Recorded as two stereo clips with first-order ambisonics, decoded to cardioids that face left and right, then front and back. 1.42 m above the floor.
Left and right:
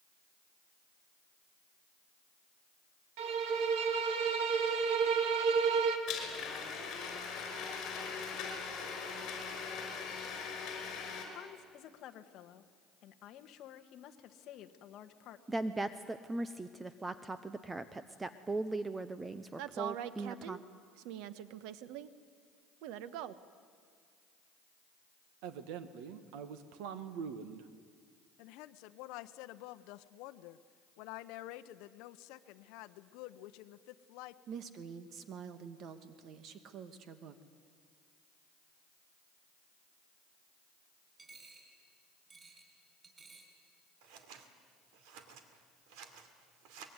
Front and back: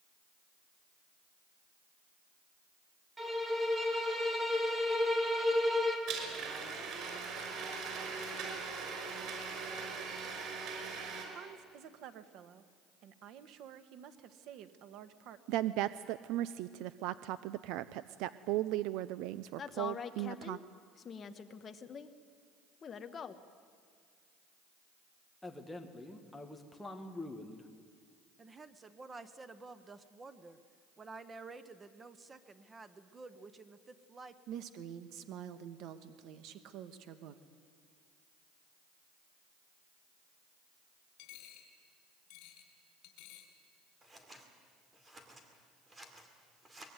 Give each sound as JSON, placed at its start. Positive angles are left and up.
{"t": 3.2, "sound": "a violin", "azimuth_deg": -100, "distance_m": 2.0}
{"t": 6.1, "sound": "a blender", "azimuth_deg": 140, "distance_m": 6.0}
{"t": 11.3, "sound": "a woman speaking", "azimuth_deg": 140, "distance_m": 1.4}
{"t": 15.5, "sound": "a woman speaking", "azimuth_deg": -165, "distance_m": 0.5}
{"t": 19.6, "sound": "a woman speaking", "azimuth_deg": -65, "distance_m": 1.1}
{"t": 25.4, "sound": "a man speaking", "azimuth_deg": -85, "distance_m": 1.6}
{"t": 28.4, "sound": "a woman speaking", "azimuth_deg": 105, "distance_m": 0.8}
{"t": 34.5, "sound": "a woman speaking", "azimuth_deg": -140, "distance_m": 1.1}
{"t": 41.2, "sound": "a dropped coin", "azimuth_deg": -20, "distance_m": 4.0}
{"t": 44.0, "sound": "scissors", "azimuth_deg": -105, "distance_m": 2.5}